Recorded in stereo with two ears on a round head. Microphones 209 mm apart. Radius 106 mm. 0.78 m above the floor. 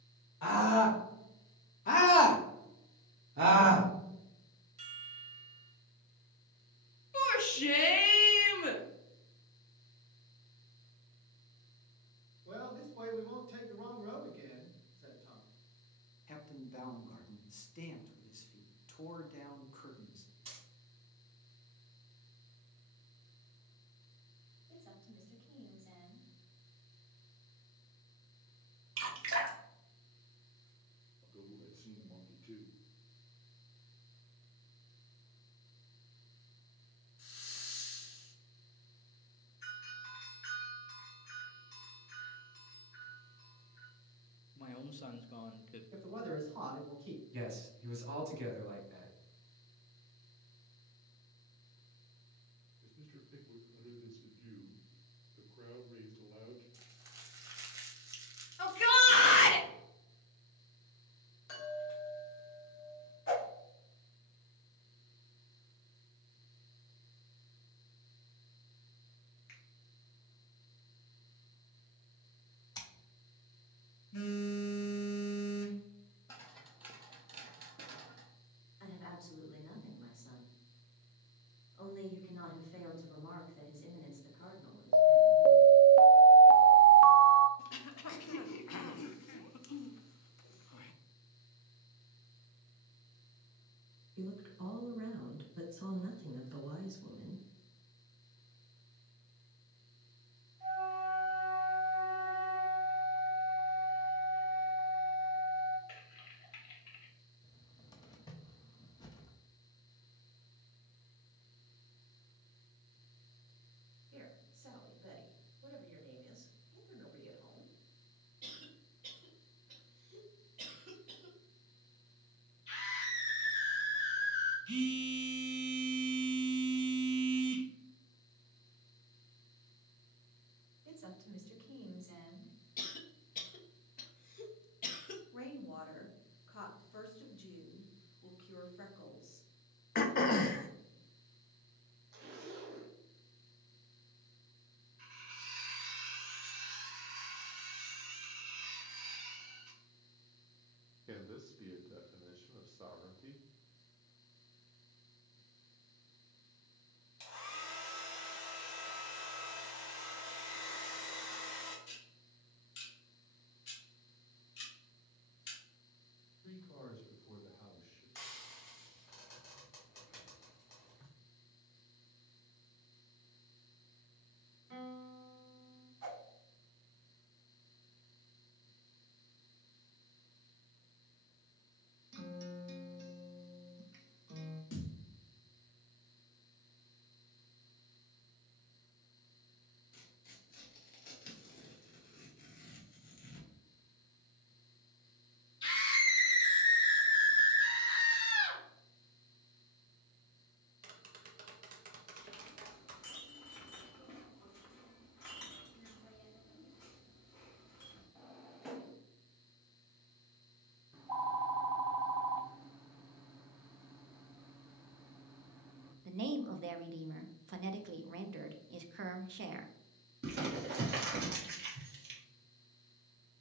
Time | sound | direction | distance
0.4 | a scream | 65° left (ahead or behind) | 2.5 m
4.8 | a chime | 25° right (ahead or behind) | 1.6 m
7.1 | a shout | 35° left (ahead or behind) | 1.1 m
12.4 | a man speaking | 45° right (ahead or behind) | 2.5 m
16.3 | a man speaking | 35° left (ahead or behind) | 1.0 m
20.4 | a dropped coin | 25° right (ahead or behind) | 1.3 m
24.7 | a woman speaking | 25° right (ahead or behind) | 2.5 m
29.0 | dripping | 60° right (ahead or behind) | 1.6 m
31.2 | a man speaking | 10° left (ahead or behind) | 1.5 m
37.2 | a hiss | 60° left (ahead or behind) | 1.4 m
39.6 | a doorbell | 45° left (ahead or behind) | 2.5 m
44.5 | a man speaking | 35° left (ahead or behind) | 0.5 m
45.9 | a man speaking | 25° right (ahead or behind) | 2.5 m
47.3 | a man speaking | 40° right (ahead or behind) | 1.8 m
52.8 | a man speaking | 60° right (ahead or behind) | 1.9 m
56.7 | crumpling | 15° right (ahead or behind) | 0.9 m
58.6 | a shout | 55° left (ahead or behind) | 1.4 m
61.5 | a chime | 60° left (ahead or behind) | 1.8 m
63.3 | a whoosh | 50° left (ahead or behind) | 1.9 m
69.5 | a finger snap | 45° left (ahead or behind) | 1.7 m
72.8 | scissors | 15° left (ahead or behind) | 1.3 m
74.1 | a phone buzzing | 60° left (ahead or behind) | 1.2 m
76.3 | footsteps | 10° left (ahead or behind) | 1.0 m
78.8 | a woman speaking | 35° left (ahead or behind) | 2.5 m
84.9 | an alarm | 70° right (ahead or behind) | 0.6 m
87.6 | throat clearing | 75° left (ahead or behind) | 0.6 m
94.2 | a woman speaking | 80° right | 2.5 m
100.6 | a flute | 40° right (ahead or behind) | 2.5 m
105.9 | typing on a keyboard | 75° left (ahead or behind) | 1.2 m
107.4 | a cupboard door | 20° left (ahead or behind) | 0.6 m
114.1 | a woman speaking | 70° right (ahead or behind) | 2 m
118.4 | a cough | 35° right (ahead or behind) | 1.6 m
122.7 | a scream | 30° left (ahead or behind) | 2.5 m
124.7 | a phone buzzing | 20° right (ahead or behind) | 0.8 m
130.8 | a woman speaking | 80° right | 2 m
132.8 | a cough | 35° left (ahead or behind) | 0.8 m
135.3 | a woman speaking | 60° left (ahead or behind) | 1.4 m
139.9 | throat clearing | 40° left (ahead or behind) | 0.5 m
142.1 | a zipper | 45° right (ahead or behind) | 1.0 m
145.0 | cutlery clinking | 40° right (ahead or behind) | 2 m
151.1 | a man speaking | 20° right (ahead or behind) | 0.5 m
157.2 | a hair dryer | 60° left (ahead or behind) | 1.8 m
161.9 | ticking | 50° left (ahead or behind) | 1.7 m
166.4 | a man speaking | 60° left (ahead or behind) | 2.5 m
168.2 | frying | 10° left (ahead or behind) | 2 m
170.1 | chopping | centre (ahead or behind) | 1.4 m
174.7 | a guitar | 50° right (ahead or behind) | 1.7 m
176.0 | a whoosh | 70° right (ahead or behind) | 1.3 m
182.1 | a guitar | 50° right (ahead or behind) | 0.8 m
184.7 | a thud | 70° left (ahead or behind) | 1.7 m
189.9 | tearing paper | 40° left (ahead or behind) | 1.3 m
195.6 | a scream | 20° left (ahead or behind) | 1.1 m
200.8 | tapping | 40° right (ahead or behind) | 0.7 m
202.2 | a clink | 15° left (ahead or behind) | 1.8 m
208.2 | a drawer | centre (ahead or behind) | 0.9 m
210.9 | a phone ringing | 10° right (ahead or behind) | 0.6 m
216.1 | a woman speaking | 50° right (ahead or behind) | 0.6 m
220.2 | crumpling | 45° right (ahead or behind) | 1.4 m